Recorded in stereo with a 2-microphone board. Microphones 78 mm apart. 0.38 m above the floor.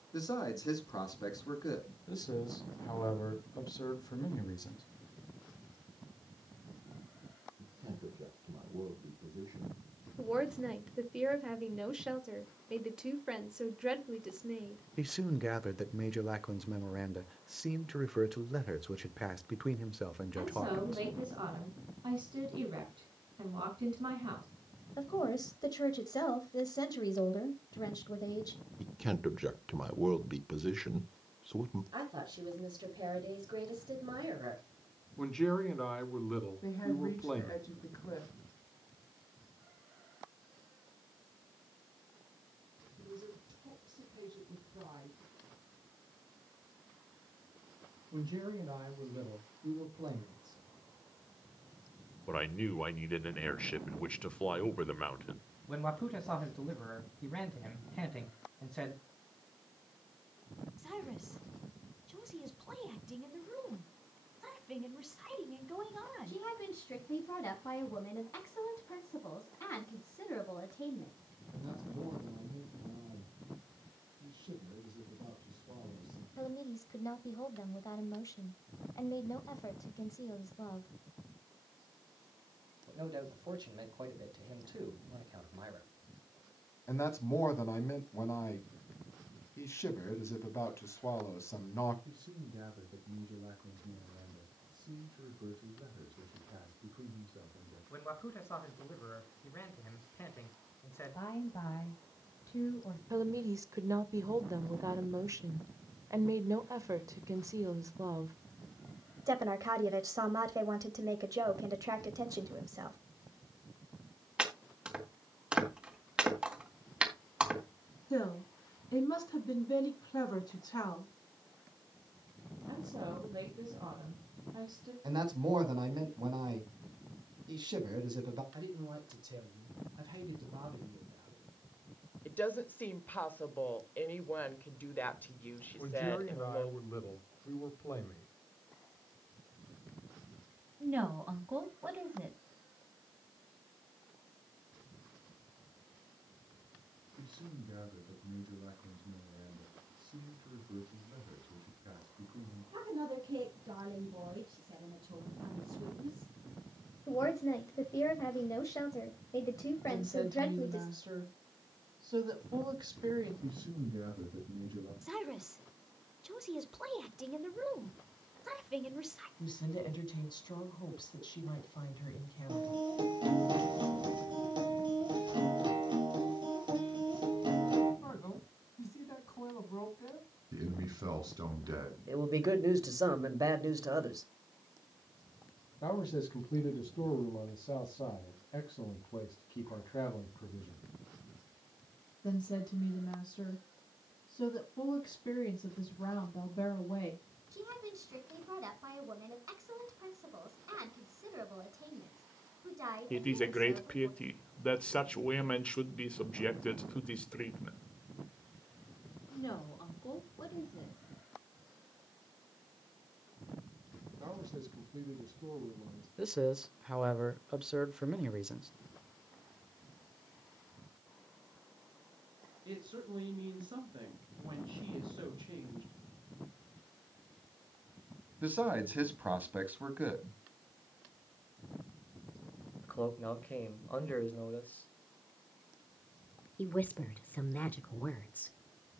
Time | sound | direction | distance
0.1 | a man speaking | 55° left (ahead or behind) | 4 m
2.1 | a man speaking | 55° left (ahead or behind) | 3 m
7.6 | a man speaking | 65° right (ahead or behind) | 6 m
10.2 | a woman speaking | 10° right (ahead or behind) | 1.5 m
15.0 | a man speaking | 5° right (ahead or behind) | 0.9 m
20.4 | a woman speaking | 75° right (ahead or behind) | 5 m
25.0 | a woman speaking | 55° left (ahead or behind) | 1.7 m
28.8 | a man speaking | 5° right (ahead or behind) | 1.0 m
31.9 | a woman speaking | 70° right (ahead or behind) | 7 m
35.2 | a man speaking | 5° left (ahead or behind) | 3 m
36.6 | a woman speaking | 50° left (ahead or behind) | 4.5 m
43.0 | a woman speaking | 75° right (ahead or behind) | 8 m
48.1 | a man speaking | 65° right (ahead or behind) | 8.5 m
52.3 | a man speaking | 15° left (ahead or behind) | 1.0 m
55.7 | a man speaking | 10° left (ahead or behind) | 2.5 m
60.8 | a woman speaking | 5° right (ahead or behind) | 3 m
66.3 | a woman speaking | 40° left (ahead or behind) | 3 m
71.5 | a man speaking | 80° right | 9 m
76.4 | a woman speaking | 45° left (ahead or behind) | 1.7 m
82.9 | a man speaking | 65° right (ahead or behind) | 2.5 m
86.9 | a man speaking | 35° left (ahead or behind) | 3 m
92.0 | a man speaking | 70° right (ahead or behind) | 8.5 m
97.9 | a man speaking | 35° left (ahead or behind) | 4 m
101.1 | a woman speaking | 50° left (ahead or behind) | 2 m
103.1 | a woman speaking | 40° right (ahead or behind) | 1.2 m
109.3 | a woman speaking | 45° right (ahead or behind) | 1.5 m
114.4 | chopping | 15° right (ahead or behind) | 3.5 m
118.1 | a woman speaking | 55° left (ahead or behind) | 3.5 m
122.7 | a woman speaking | 60° right (ahead or behind) | 7 m
125.0 | a man speaking | 65° right (ahead or behind) | 3.5 m
128.5 | a man speaking | 70° right (ahead or behind) | 8 m
132.2 | a woman speaking | 25° left (ahead or behind) | 1.6 m
135.8 | a man speaking | 35° left (ahead or behind) | 2.5 m
140.8 | a woman speaking | 25° right (ahead or behind) | 2.5 m
147.2 | a man speaking | 75° right (ahead or behind) | 6.5 m
152.7 | a woman speaking | 80° right | 8.5 m
157.1 | a woman speaking | 45° left (ahead or behind) | 1.8 m
159.9 | a woman speaking | 60° right (ahead or behind) | 3 m
163.4 | a man speaking | 85° right | 10 m
165.0 | a woman speaking | 5° right (ahead or behind) | 1.6 m
169.4 | a woman speaking | 70° left (ahead or behind) | 4 m
172.5 | a guitar | 80° right | 8 m
178.0 | a man speaking | 45° left (ahead or behind) | 4.5 m
180.5 | a man speaking | 55° right (ahead or behind) | 4.5 m
182.1 | a man speaking | 45° right (ahead or behind) | 1.9 m
185.8 | a man speaking | 65° left (ahead or behind) | 3 m
192.2 | a woman speaking | 65° left (ahead or behind) | 3.5 m
197.5 | a woman speaking | 45° right (ahead or behind) | 3.5 m
203.1 | a woman speaking | 15° left (ahead or behind) | 1.3 m
209.3 | a woman speaking | 55° left (ahead or behind) | 4.5 m
214.2 | a man speaking | 55° right (ahead or behind) | 2.5 m
216.2 | a man speaking | 5° right (ahead or behind) | 0.8 m
222.7 | a woman speaking | 75° right (ahead or behind) | 5 m
228.4 | a man speaking | 20° right (ahead or behind) | 2.5 m
232.8 | a man speaking | 20° left (ahead or behind) | 1.9 m
236.6 | a woman speaking | 20° left (ahead or behind) | 0.8 m